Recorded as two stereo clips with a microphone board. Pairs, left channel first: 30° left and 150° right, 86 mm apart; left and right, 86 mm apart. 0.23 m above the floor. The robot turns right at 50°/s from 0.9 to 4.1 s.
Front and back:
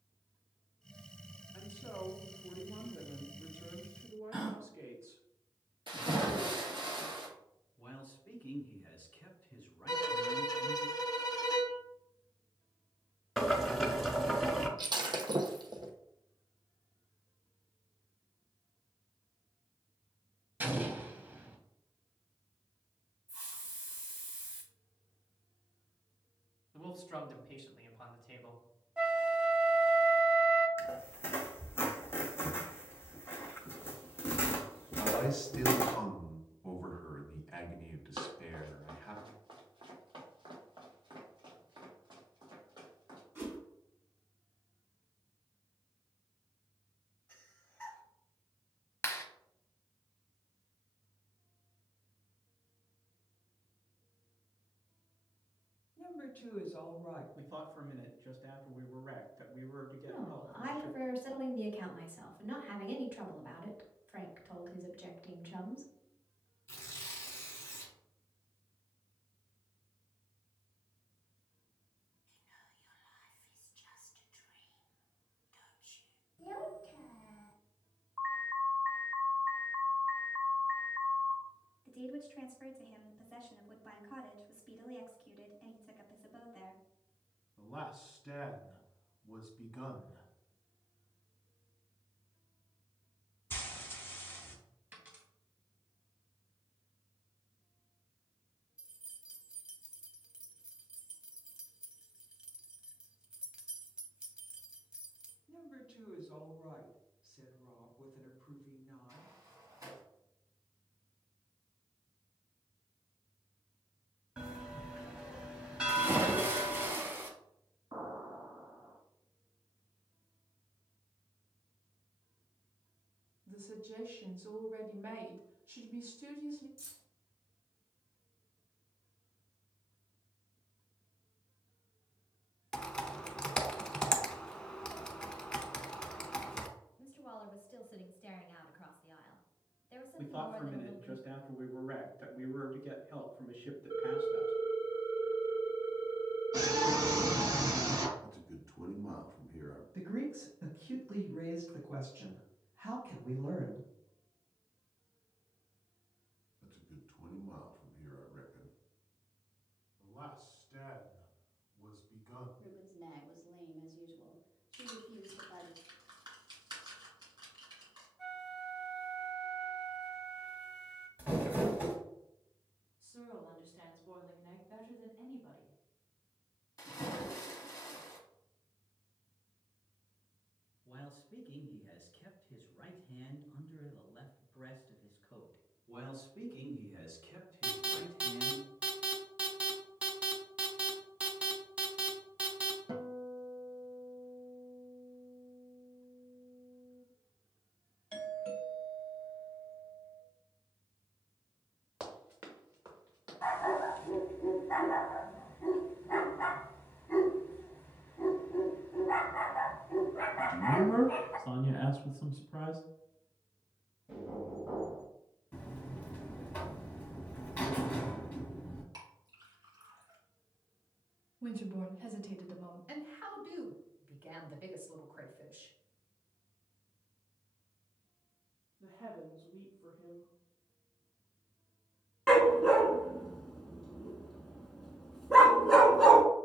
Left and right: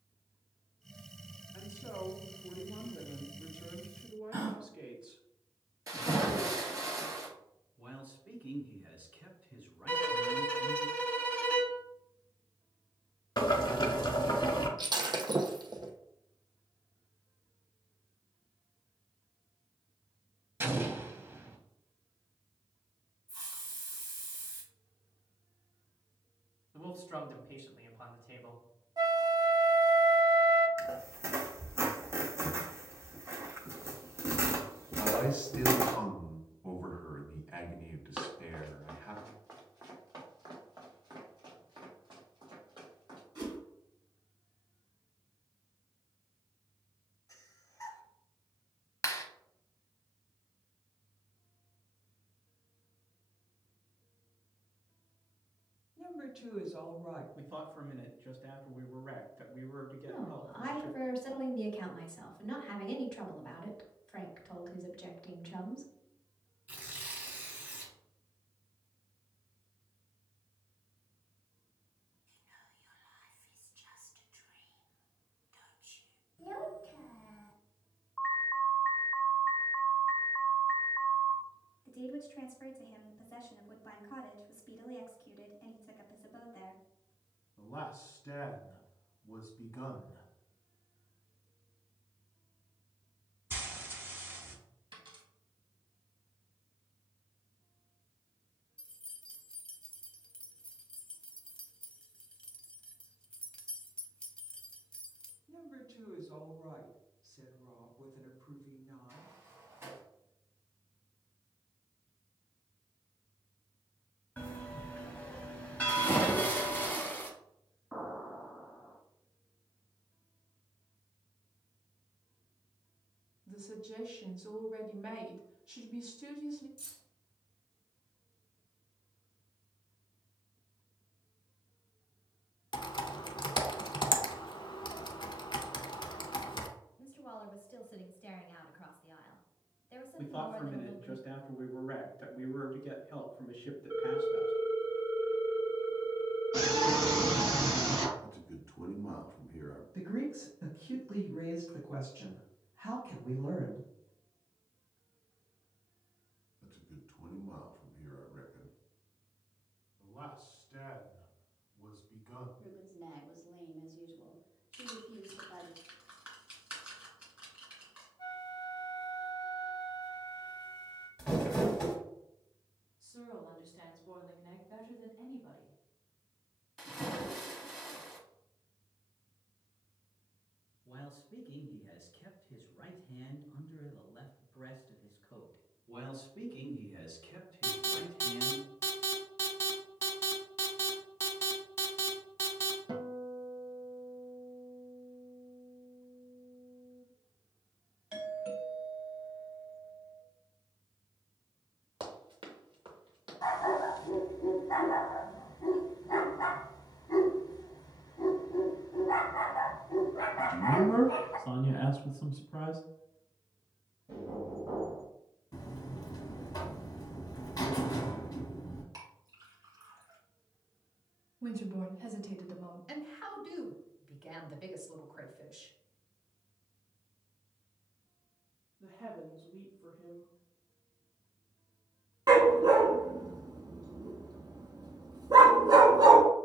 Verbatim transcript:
And so, forty-one women returned to the White House gates. While speaking, he has kept his right hand. The wolf strummed impatiently upon the table. While I still hung over her in the agony of despair, I happened. Number two is all right. We thought for a minute, just after we were wrecked, that we were to get help. I prefer settling the account myself and not having any trouble about it, Frank told his objecting chums. You know your life is just a dream, don't you? Your turn. The deed which transferred to him the possession of Woodbine Cottage was speedily executed, and he took up his abode there. The last stand was begun. Number two is all right, said Rob with an approving nod. The suggestions already made should be studiously... Mister Waller was still sitting staring out across the aisle. There was something we thought for a minute, just after we were wrecked, that we were to get help from a ship that passed us. That's a good twenty miles from here. The Greeks acutely raised the question, how can we learn? That's a good twenty miles from here, I reckon. The last stand was begun. Rupert's nag was lame as usual. She refused to budge. Cyril understands boiling an egg better than anybody. While speaking, he has kept his right hand under the left breast of his coat. While speaking, he has kept his right hand... Sonia asked with some surprise. Winterbourne hesitated a moment. And how do? Began the biggest little crayfish. The heavens weep for him.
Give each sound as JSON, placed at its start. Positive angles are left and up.
{"t": 1.5, "sound": "a woman speaking", "azimuth_deg": 75, "distance_m": 1.1}
{"t": 4.3, "sound": "a gasp", "azimuth_deg": -80, "distance_m": 1.0}
{"t": 5.9, "sound": "a splash", "azimuth_deg": -135, "distance_m": 1.5}
{"t": 7.8, "sound": "a man speaking", "azimuth_deg": -30, "distance_m": 1.3}
{"t": 9.9, "sound": "a violin", "azimuth_deg": 20, "distance_m": 0.9}
{"t": 13.4, "sound": "boiling", "azimuth_deg": 120, "distance_m": 0.9}
{"t": 14.8, "sound": "breaking glass", "azimuth_deg": -120, "distance_m": 0.8}
{"t": 20.6, "sound": "an explosion", "azimuth_deg": -110, "distance_m": 0.7}
{"t": 23.3, "sound": "a hiss", "azimuth_deg": -80, "distance_m": 2.0}
{"t": 26.7, "sound": "a man speaking", "azimuth_deg": -60, "distance_m": 1.6}
{"t": 29.0, "sound": "a flute", "azimuth_deg": -75, "distance_m": 0.5}
{"t": 30.8, "sound": "a squeak", "azimuth_deg": -30, "distance_m": 0.8}
{"t": 35.0, "sound": "a man speaking", "azimuth_deg": -45, "distance_m": 1.2}
{"t": 38.2, "sound": "running footsteps", "azimuth_deg": -170, "distance_m": 1.5}
{"t": 43.4, "sound": "a whoosh", "azimuth_deg": -95, "distance_m": 2.5}
{"t": 47.3, "sound": "breathing", "azimuth_deg": 90, "distance_m": 0.9}
{"t": 49.0, "sound": "a clap", "azimuth_deg": 70, "distance_m": 0.9}
{"t": 56.0, "sound": "a woman speaking", "azimuth_deg": -15, "distance_m": 1.1}
{"t": 57.4, "sound": "a man speaking", "azimuth_deg": -135, "distance_m": 1.3}
{"t": 60.0, "sound": "a woman speaking", "azimuth_deg": 160, "distance_m": 1.7}
{"t": 66.7, "sound": "tearing paper", "azimuth_deg": -20, "distance_m": 1.0}
{"t": 72.3, "sound": "whispering", "azimuth_deg": -35, "distance_m": 1.7}
{"t": 76.4, "sound": "a child speaking", "azimuth_deg": -25, "distance_m": 1.5}
{"t": 78.2, "sound": "an alarm", "azimuth_deg": 165, "distance_m": 0.7}
{"t": 81.8, "sound": "a woman speaking", "azimuth_deg": 125, "distance_m": 1.2}
{"t": 87.6, "sound": "a man speaking", "azimuth_deg": 120, "distance_m": 1.5}
{"t": 93.5, "sound": "frying", "azimuth_deg": -30, "distance_m": 0.9}
{"t": 94.9, "sound": "a dropped coin", "azimuth_deg": -80, "distance_m": 1.6}
{"t": 98.8, "sound": "keys jangling", "azimuth_deg": 150, "distance_m": 0.7}
{"t": 105.5, "sound": "a woman speaking", "azimuth_deg": -75, "distance_m": 1.6}
{"t": 109.1, "sound": "a sliding door", "azimuth_deg": -135, "distance_m": 1.8}
{"t": 114.4, "sound": "a bell", "azimuth_deg": 140, "distance_m": 1.0}
{"t": 115.9, "sound": "a splash", "azimuth_deg": 155, "distance_m": 0.8}
{"t": 117.9, "sound": "an explosion", "azimuth_deg": -175, "distance_m": 1.5}
{"t": 123.5, "sound": "a woman speaking", "azimuth_deg": -160, "distance_m": 1.0}
{"t": 126.8, "sound": "keys jangling", "azimuth_deg": -100, "distance_m": 2.0}
{"t": 132.7, "sound": "typing on a keyboard", "azimuth_deg": 110, "distance_m": 0.5}
{"t": 137.0, "sound": "a woman speaking", "azimuth_deg": 60, "distance_m": 1.0}
{"t": 140.2, "sound": "a man speaking", "azimuth_deg": 160, "distance_m": 1.2}
{"t": 143.9, "sound": "a ringtone", "azimuth_deg": -145, "distance_m": 1.5}
{"t": 146.5, "sound": "a scream", "azimuth_deg": -125, "distance_m": 2.0}
{"t": 148.2, "sound": "a man speaking", "azimuth_deg": -125, "distance_m": 2.0}
{"t": 149.9, "sound": "a man speaking", "azimuth_deg": -110, "distance_m": 1.3}
{"t": 156.6, "sound": "a man speaking", "azimuth_deg": -100, "distance_m": 1.7}
{"t": 160.0, "sound": "a man speaking", "azimuth_deg": -155, "distance_m": 1.8}
{"t": 162.6, "sound": "a woman speaking", "azimuth_deg": -145, "distance_m": 2.0}
{"t": 164.7, "sound": "keys jangling", "azimuth_deg": -160, "distance_m": 2.0}
{"t": 168.2, "sound": "a flute", "azimuth_deg": 120, "distance_m": 1.1}
{"t": 171.2, "sound": "crumpling", "azimuth_deg": 165, "distance_m": 1.8}
{"t": 173.0, "sound": "a woman speaking", "azimuth_deg": -90, "distance_m": 1.9}
{"t": 176.8, "sound": "a splash", "azimuth_deg": -5, "distance_m": 1.1}
{"t": 180.8, "sound": "a man speaking", "azimuth_deg": 80, "distance_m": 1.4}
{"t": 185.9, "sound": "a man speaking", "azimuth_deg": -100, "distance_m": 1.9}
{"t": 187.6, "sound": "an alarm", "azimuth_deg": 140, "distance_m": 0.9}
{"t": 192.9, "sound": "a guitar", "azimuth_deg": -120, "distance_m": 0.9}
{"t": 198.1, "sound": "a doorbell", "azimuth_deg": -30, "distance_m": 1.4}
{"t": 202.0, "sound": "running footsteps", "azimuth_deg": -75, "distance_m": 1.4}
{"t": 203.4, "sound": "a dog barking", "azimuth_deg": 85, "distance_m": 0.6}
{"t": 210.4, "sound": "a man speaking", "azimuth_deg": 60, "distance_m": 1.4}
{"t": 214.1, "sound": "knocking", "azimuth_deg": -80, "distance_m": 1.9}
{"t": 215.5, "sound": "a buzzer", "azimuth_deg": 95, "distance_m": 0.9}
{"t": 218.9, "sound": "a clink", "azimuth_deg": -125, "distance_m": 1.8}
{"t": 221.4, "sound": "a woman speaking", "azimuth_deg": -110, "distance_m": 1.3}
{"t": 222.9, "sound": "a woman speaking", "azimuth_deg": -165, "distance_m": 1.1}
{"t": 228.8, "sound": "a woman speaking", "azimuth_deg": -130, "distance_m": 2.0}
{"t": 232.3, "sound": "a dog barking", "azimuth_deg": -55, "distance_m": 0.9}